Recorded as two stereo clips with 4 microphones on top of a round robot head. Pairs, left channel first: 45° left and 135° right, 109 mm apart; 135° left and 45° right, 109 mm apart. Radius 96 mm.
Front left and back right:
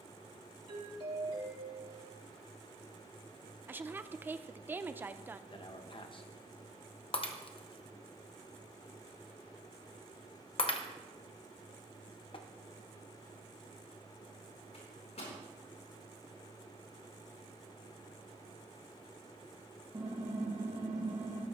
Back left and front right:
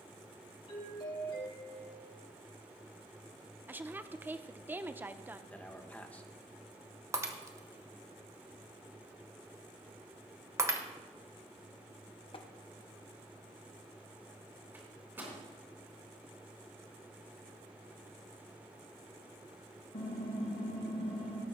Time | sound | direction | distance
0.7 | a doorbell | straight behind | 5 m
3.7 | a woman speaking | 90° right | 0.8 m
5.5 | a man speaking | 60° left | 1.2 m
7.1 | breaking glass | 15° left | 1.2 m
12.3 | tapping | 95° left | 1.1 m
14.7 | a microwave | 25° left | 4.5 m
19.9 | typing on a keyboard | 165° left | 5 m